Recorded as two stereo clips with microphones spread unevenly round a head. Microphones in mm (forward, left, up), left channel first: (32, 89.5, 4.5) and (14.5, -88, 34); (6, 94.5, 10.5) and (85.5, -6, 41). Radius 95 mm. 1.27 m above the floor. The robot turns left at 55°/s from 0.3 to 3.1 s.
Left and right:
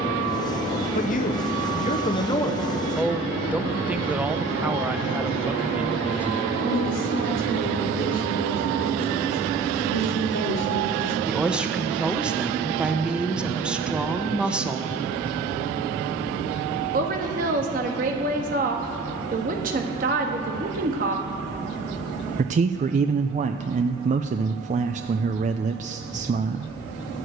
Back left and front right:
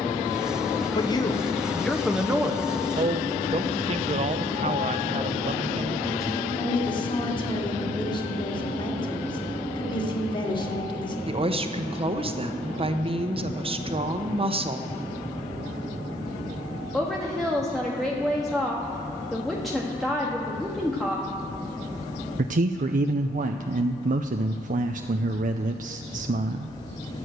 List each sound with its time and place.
0.9 s a man speaking: 105° left, 0.9 m; by 2.6 s 10° left, 0.9 m
3.0 s a man speaking: 5° right, 0.6 m; by 6.5 s 15° right, 0.6 m
6.6 s a woman speaking: 80° left, 2.5 m
11.3 s a woman speaking: 5° right, 1.1 m
16.9 s a woman speaking: 140° right, 1.5 m
22.4 s a man speaking: 50° right, 0.5 m